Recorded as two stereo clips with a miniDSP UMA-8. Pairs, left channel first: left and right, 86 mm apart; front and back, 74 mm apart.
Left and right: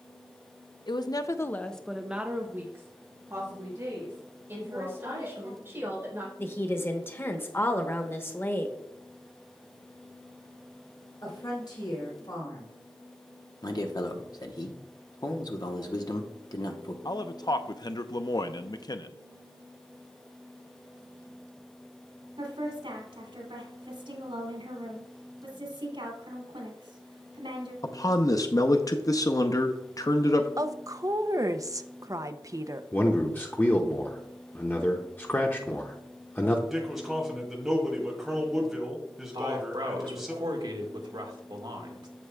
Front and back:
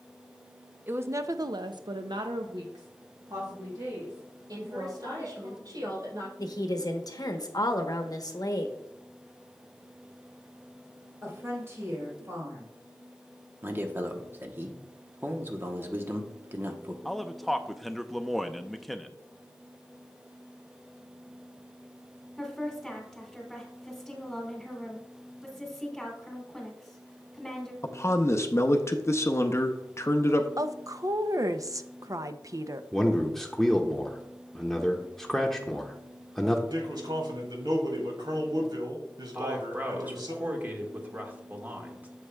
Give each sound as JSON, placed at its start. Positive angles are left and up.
{"t": 0.9, "sound": "a woman speaking", "azimuth_deg": 115, "distance_m": 0.6}
{"t": 4.5, "sound": "a woman speaking", "azimuth_deg": -155, "distance_m": 3.0}
{"t": 6.4, "sound": "a woman speaking", "azimuth_deg": 30, "distance_m": 0.9}
{"t": 11.2, "sound": "a woman speaking", "azimuth_deg": 125, "distance_m": 4.0}
{"t": 13.6, "sound": "a man speaking", "azimuth_deg": 120, "distance_m": 0.9}
{"t": 17.1, "sound": "a man speaking", "azimuth_deg": 85, "distance_m": 0.5}
{"t": 22.4, "sound": "a woman speaking", "azimuth_deg": -90, "distance_m": 2.5}
{"t": 27.8, "sound": "a man speaking", "azimuth_deg": 45, "distance_m": 0.6}
{"t": 30.6, "sound": "a woman speaking", "azimuth_deg": -140, "distance_m": 0.5}
{"t": 32.9, "sound": "a man speaking", "azimuth_deg": 75, "distance_m": 0.7}
{"t": 36.7, "sound": "a man speaking", "azimuth_deg": -175, "distance_m": 2.0}
{"t": 39.3, "sound": "a woman speaking", "azimuth_deg": -115, "distance_m": 1.5}